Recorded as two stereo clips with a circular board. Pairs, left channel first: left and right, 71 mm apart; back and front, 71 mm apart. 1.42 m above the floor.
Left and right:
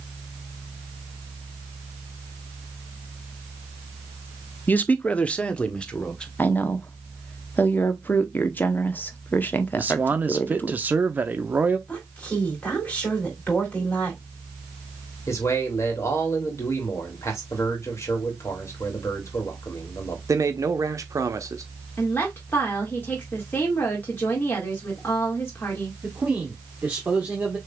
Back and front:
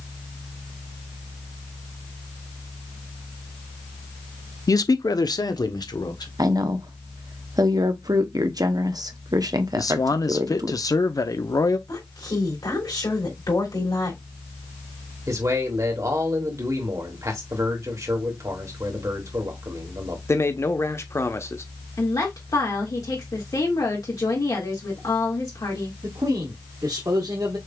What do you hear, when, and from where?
4.7 s a man speaking: 155° left, 0.5 m; by 6.3 s 170° left, 1.3 m
6.4 s a woman speaking: 25° left, 0.9 m
9.8 s a man speaking: 155° right, 0.6 m
11.9 s a woman speaking: 160° left, 3 m
15.3 s a man speaking: 45° left, 2.5 m
20.3 s a man speaking: 130° right, 1.0 m
22.0 s a woman speaking: 155° left, 1.9 m
26.0 s a man speaking: 20° right, 1.4 m